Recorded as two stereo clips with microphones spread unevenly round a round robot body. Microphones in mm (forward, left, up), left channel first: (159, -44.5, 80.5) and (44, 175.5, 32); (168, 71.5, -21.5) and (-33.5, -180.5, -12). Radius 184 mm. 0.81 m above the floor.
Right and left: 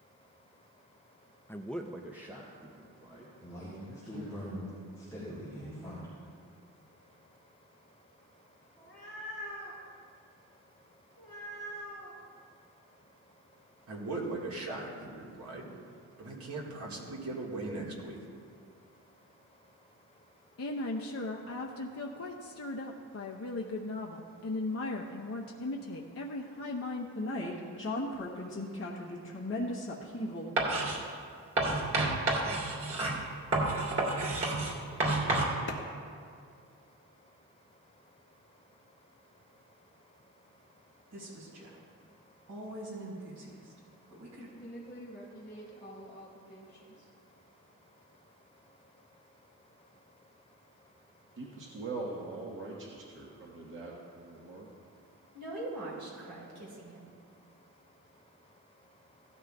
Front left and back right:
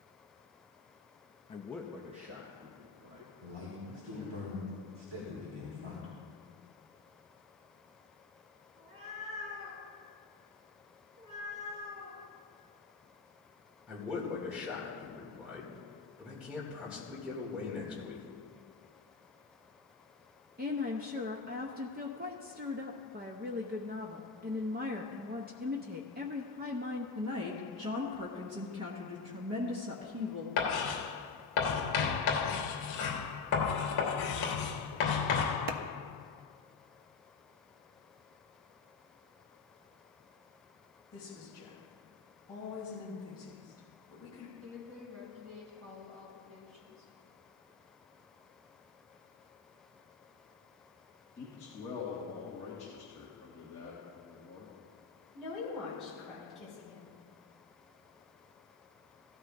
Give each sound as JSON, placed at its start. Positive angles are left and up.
{"t": 1.5, "sound": "a man speaking", "azimuth_deg": 35, "distance_m": 0.6}
{"t": 3.4, "sound": "a man speaking", "azimuth_deg": -150, "distance_m": 2.0}
{"t": 8.8, "sound": "a cat meowing", "azimuth_deg": -155, "distance_m": 4.0}
{"t": 13.9, "sound": "a man speaking", "azimuth_deg": 145, "distance_m": 2.0}
{"t": 20.6, "sound": "a woman speaking", "azimuth_deg": -75, "distance_m": 0.6}
{"t": 27.1, "sound": "a woman speaking", "azimuth_deg": -100, "distance_m": 1.2}
{"t": 30.6, "sound": "writing", "azimuth_deg": 85, "distance_m": 3.0}
{"t": 35.7, "sound": "a clap", "azimuth_deg": -115, "distance_m": 0.6}
{"t": 41.1, "sound": "a woman speaking", "azimuth_deg": 130, "distance_m": 5.0}
{"t": 44.6, "sound": "a woman speaking", "azimuth_deg": -155, "distance_m": 4.0}
{"t": 51.4, "sound": "a man speaking", "azimuth_deg": 120, "distance_m": 1.4}
{"t": 55.3, "sound": "a woman speaking", "azimuth_deg": 140, "distance_m": 4.5}